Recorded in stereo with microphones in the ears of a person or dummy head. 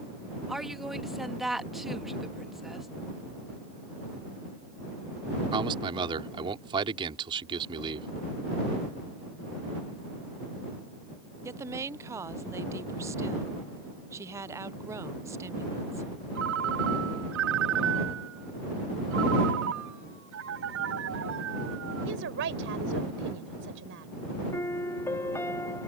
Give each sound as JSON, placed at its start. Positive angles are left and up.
{"t": 0.5, "sound": "a woman speaking", "side_deg": -5}
{"t": 5.5, "sound": "a man speaking", "side_deg": -30}
{"t": 11.4, "sound": "a woman speaking", "side_deg": -15}
{"t": 16.4, "sound": "a ringtone", "side_deg": -70}
{"t": 22.1, "sound": "a woman speaking", "side_deg": -70}
{"t": 24.5, "sound": "a piano", "side_deg": 20}